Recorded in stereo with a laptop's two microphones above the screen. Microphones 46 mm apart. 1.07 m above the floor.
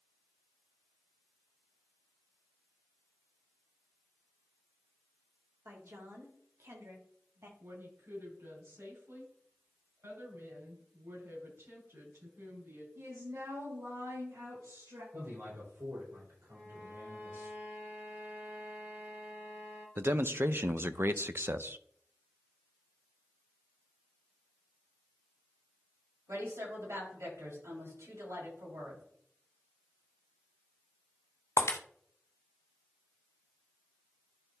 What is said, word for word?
By John Kendrick Banks. What he could have done safely, other men would have attempted to whom the... He is now lying outstretched. Something like a fort it might become to a man. The demonstration was a great success. Ready circled about the victors, almost too delighted for words.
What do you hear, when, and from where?
5.7 s a woman speaking: 60° right (ahead or behind), 3 m; by 7.5 s 70° right (ahead or behind), 2 m
7.6 s a woman speaking: 60° right (ahead or behind), 5 m
12.9 s a woman speaking: 80° right, 5.5 m
15.1 s a man speaking: 75° right (ahead or behind), 4.5 m
16.5 s a violin: 60° right (ahead or behind), 3.5 m
20.0 s a man speaking: 50° right (ahead or behind), 0.5 m
26.3 s a woman speaking: 90° right, 5 m
31.6 s breaking glass: 75° left (ahead or behind), 0.7 m